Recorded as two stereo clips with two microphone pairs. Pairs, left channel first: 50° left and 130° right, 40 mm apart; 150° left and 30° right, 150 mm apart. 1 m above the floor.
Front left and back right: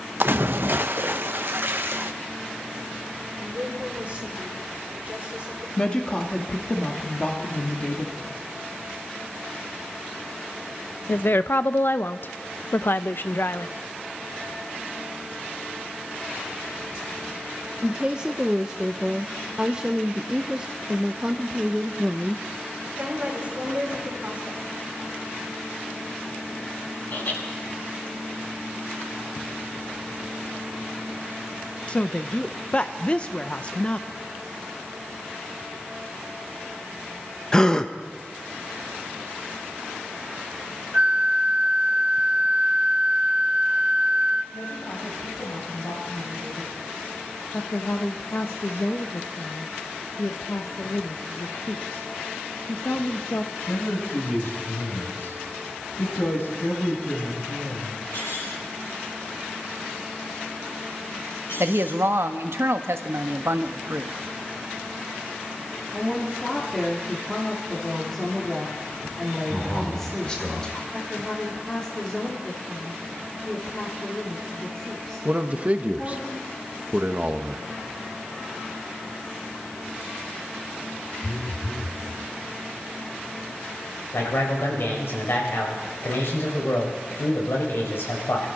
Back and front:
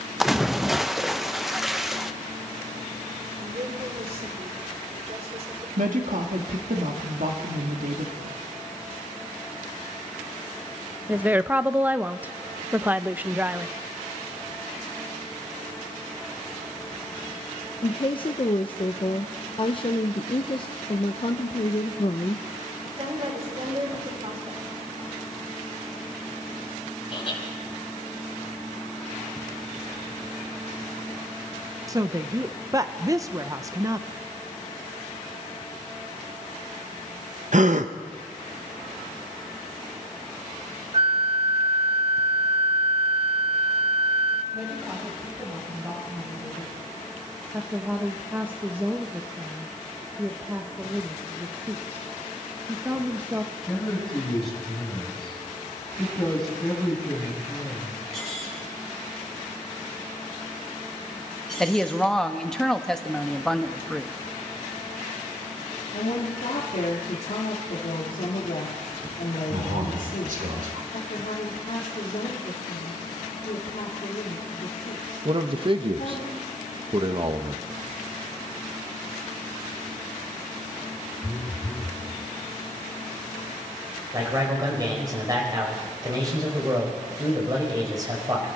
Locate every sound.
0.2 s a splash: 120° right, 0.6 m
3.4 s a woman speaking: 75° right, 3.5 m
5.8 s a woman speaking: 10° right, 1.5 m
11.1 s a woman speaking: 45° left, 0.6 m
17.8 s a woman speaking: 170° left, 0.6 m
23.0 s a woman speaking: 80° right, 3.5 m
27.1 s laughter: 95° left, 5.5 m
31.9 s a woman speaking: 20° left, 0.6 m
37.5 s a gasp: 15° right, 0.7 m
40.9 s a flute: 70° right, 0.6 m
44.5 s a woman speaking: 45° left, 6.5 m
47.5 s a woman speaking: 45° left, 1.0 m
53.6 s a man speaking: 60° left, 7 m
58.1 s cutlery clinking: 60° left, 8.5 m
61.6 s a woman speaking: 125° right, 0.9 m
65.9 s a woman speaking: 130° left, 2.5 m
69.5 s a man speaking: 20° right, 4.5 m
70.9 s a woman speaking: 120° left, 2.5 m
75.2 s a man speaking: 80° right, 1.0 m
81.2 s a phone buzzing: 95° left, 0.8 m
84.1 s a man speaking: 30° left, 5 m